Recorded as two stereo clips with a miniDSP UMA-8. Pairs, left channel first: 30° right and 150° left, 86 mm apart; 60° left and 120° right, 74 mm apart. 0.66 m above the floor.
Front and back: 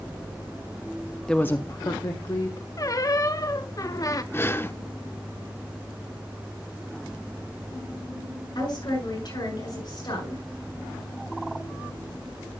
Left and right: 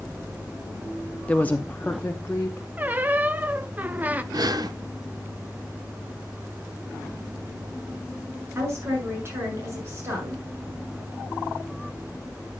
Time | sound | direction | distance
1.3 | a woman speaking | 40° left | 0.5 m
2.8 | a squeak | 60° right | 0.6 m
4.3 | breathing | 90° right | 0.6 m
8.6 | a woman speaking | 65° right | 7.5 m